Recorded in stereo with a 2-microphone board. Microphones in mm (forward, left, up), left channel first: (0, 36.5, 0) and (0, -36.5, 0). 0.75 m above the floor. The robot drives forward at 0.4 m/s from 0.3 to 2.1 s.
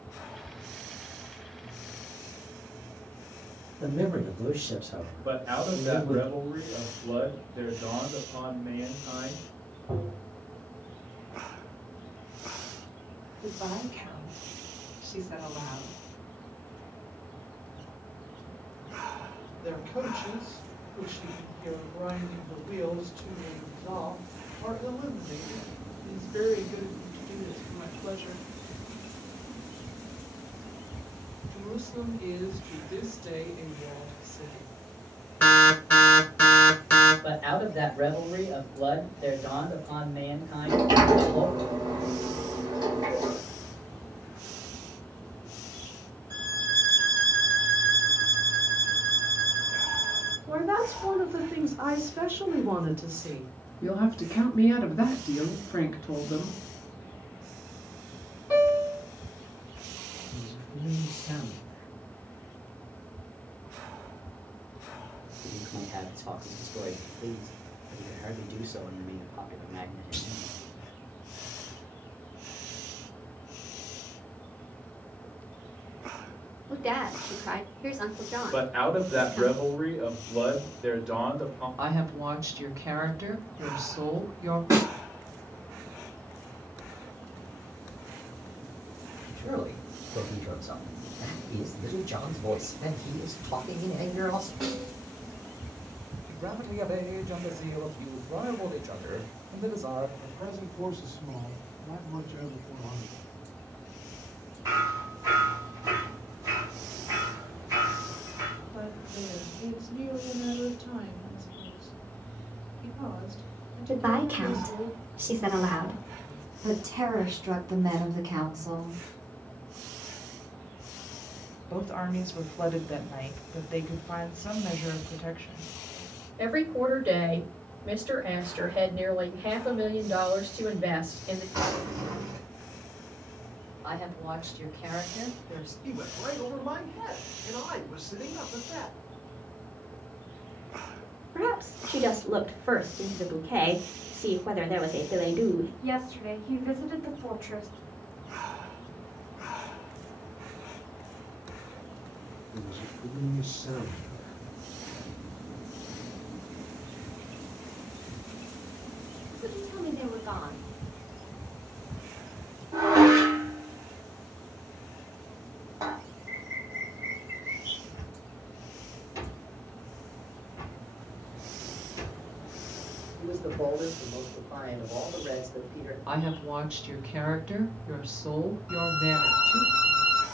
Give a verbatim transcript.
Remember, negotiates have. But out of that revelry of blood, there dawned upon mankind the Viscount, she said aloud. Their coaches, which you can hear grinding the wheels two lanes off, are illuminated. It is very good of you to do this for my pleasure. Jerusalem is to this day a walled city. But out of that revelry of blood there dawned upon mankind hope. Why, that's one of the things I especially wanted to see. You'll have to count me out of that deal, Frank told them. Really sound. You might have talks of the story, please, but you could hardly do so and remain a popular magnet in England. Look, Dad, she cried. Here's Uncle John. But out of that revelry of blood there dawned upon... I have watched your character, your soul, your... Surely, thought he to himself, that is Little John's voice, and he is talking in anger also. The gravity of age and the zeal of youth rivaled each other, and the desire... Our present force is small, not much over four hundred. But there, it's merely a matter of time, I suppose. He paused. Goodbye, Count, she said aloud. But terror struck the men of the council. Both armies were flooded that night, but they could find some measure of protection. Every quarter day, Mister Astor had nearly half a million dollars to invest in the... I have watched your character, your... He went right over my head, and I was sitting up at that. Perhaps she just looked first into the bouquet, to see whether there was a billet doux. Yesterday, he visited the fortress. It was a familiar sound. Would you tell me they were gone? He was the boldest and most defiant of all the Reds that Peter... I have watched your character, your soul, your manner, too.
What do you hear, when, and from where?
3.8 s a man speaking: 30° right (ahead or behind), 1.0 m
5.2 s a man speaking: 50° right (ahead or behind), 0.6 m
9.9 s tapping: 45° right (ahead or behind), 1.3 m
13.4 s a woman speaking: 35° right (ahead or behind), 1.6 m
19.6 s a man speaking: 20° right (ahead or behind), 1.6 m
26.0 s a woman speaking: 45° right (ahead or behind), 1.5 m
31.5 s a woman speaking: 30° right (ahead or behind), 1.4 m
35.4 s an alarm: 20° left (ahead or behind), 0.7 m
37.2 s a man speaking: 35° right (ahead or behind), 1.5 m
40.6 s a sliding door: 70° right (ahead or behind), 0.8 m
46.3 s a violin: 70° right (ahead or behind), 0.6 m
50.5 s a woman speaking: 30° right (ahead or behind), 0.6 m
53.8 s a woman speaking: 40° left (ahead or behind), 1.2 m
58.5 s a piano: 20° right (ahead or behind), 1.5 m
60.3 s a man speaking: 5° left (ahead or behind), 1.6 m
65.4 s a man speaking: 25° right (ahead or behind), 0.6 m
70.1 s a clunk: 10° left (ahead or behind), 1.0 m
76.7 s a woman speaking: 15° right (ahead or behind), 0.7 m
78.5 s a man speaking: 10° right (ahead or behind), 1.3 m
81.8 s a woman speaking: 45° right (ahead or behind), 0.7 m
84.7 s a snare drum: 50° right (ahead or behind), 1.7 m
89.4 s a man speaking: 65° right (ahead or behind), 1.9 m
94.6 s a snare drum: centre (ahead or behind), 1.4 m
96.3 s a man speaking: 45° right (ahead or behind), 0.5 m
100.2 s a man speaking: 50° right (ahead or behind), 1.7 m
104.7 s hammering: 45° right (ahead or behind), 1.2 m
108.7 s a woman speaking: 10° right (ahead or behind), 2 m
113.9 s a woman speaking: 30° right (ahead or behind), 0.7 m
116.6 s a woman speaking: 55° right (ahead or behind), 0.9 m
121.7 s a woman speaking: 20° left (ahead or behind), 0.6 m
126.4 s a woman speaking: 25° right (ahead or behind), 2 m
131.5 s a drawer: 60° right (ahead or behind), 1.2 m
133.8 s a woman speaking: 30° right (ahead or behind), 2 m
135.8 s a man speaking: 5° right (ahead or behind), 0.6 m
141.3 s a woman speaking: 30° right (ahead or behind), 0.7 m
145.8 s a woman speaking: 40° right (ahead or behind), 1.6 m
152.5 s a man speaking: 25° left (ahead or behind), 1.3 m
159.3 s a woman speaking: 35° right (ahead or behind), 0.9 m
162.7 s dishes clattering: 55° right (ahead or behind), 1.2 m
166.3 s a bird: 25° right (ahead or behind), 0.6 m
167.9 s a cupboard door: 60° right (ahead or behind), 1.9 m
173.2 s a man speaking: 30° right (ahead or behind), 1.0 m
176.1 s a woman speaking: 15° right (ahead or behind), 0.7 m
178.7 s a violin: 10° right (ahead or behind), 0.5 m